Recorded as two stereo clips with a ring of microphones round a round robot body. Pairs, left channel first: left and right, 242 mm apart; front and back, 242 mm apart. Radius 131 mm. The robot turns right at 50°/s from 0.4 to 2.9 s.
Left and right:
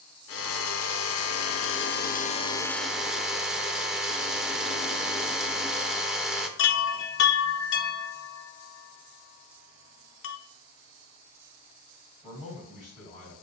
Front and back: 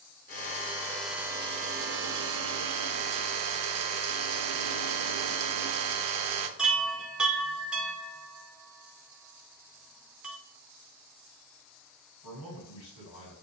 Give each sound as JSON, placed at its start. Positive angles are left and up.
{"t": 0.3, "sound": "a drill", "azimuth_deg": 55, "distance_m": 0.6}
{"t": 6.6, "sound": "a chime", "azimuth_deg": 95, "distance_m": 0.5}
{"t": 12.2, "sound": "a man speaking", "azimuth_deg": 0, "distance_m": 2.5}